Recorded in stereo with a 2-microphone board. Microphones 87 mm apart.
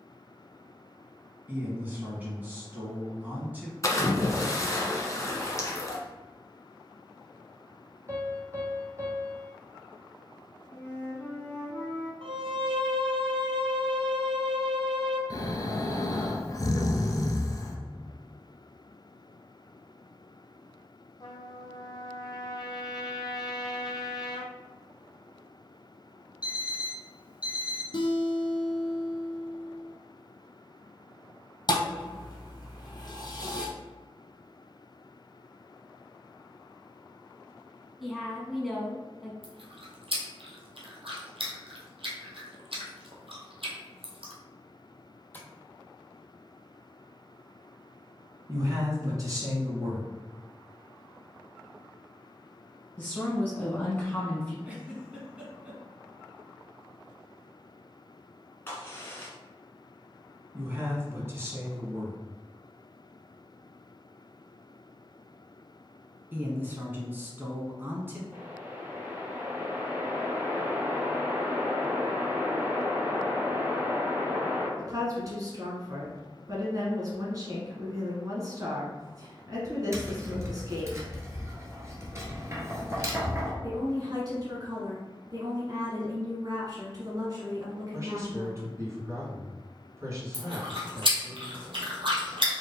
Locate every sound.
1.5 s a man speaking: 20° right (ahead or behind), 1.6 m
3.8 s a splash: 35° left (ahead or behind), 1.0 m
8.1 s a piano: 30° right (ahead or behind), 1.1 m
10.7 s a flute: 20° left (ahead or behind), 1.5 m
12.2 s a violin: 75° right (ahead or behind), 0.7 m
15.3 s snoring: 45° left (ahead or behind), 0.7 m
21.2 s a trumpet: 45° left (ahead or behind), 1.0 m
26.4 s an alarm clock: 15° right (ahead or behind), 0.8 m
27.9 s a guitar: 55° left (ahead or behind), 0.7 m
31.7 s a thud: 45° left (ahead or behind), 1.7 m
38.0 s a woman speaking: centre (ahead or behind), 1.1 m
39.4 s chewing: 80° right, 1.2 m
45.3 s tapping: 20° left (ahead or behind), 0.8 m
48.5 s a man speaking: 40° right (ahead or behind), 1.8 m
53.0 s a woman speaking: 20° left (ahead or behind), 1.3 m
54.6 s a giggle: 15° right (ahead or behind), 1.3 m
58.7 s a crack: 25° left (ahead or behind), 1.3 m
60.5 s a man speaking: 25° right (ahead or behind), 1.2 m
66.3 s a man speaking: 25° right (ahead or behind), 1.1 m
68.3 s a whoosh: 20° right (ahead or behind), 1.3 m
74.8 s a woman speaking: 40° right (ahead or behind), 1.6 m
79.9 s tapping: 30° right (ahead or behind), 1.2 m
83.6 s a woman speaking: 45° right (ahead or behind), 1.3 m
87.9 s a man speaking: 35° right (ahead or behind), 1.9 m
90.3 s chewing: 65° right (ahead or behind), 1.9 m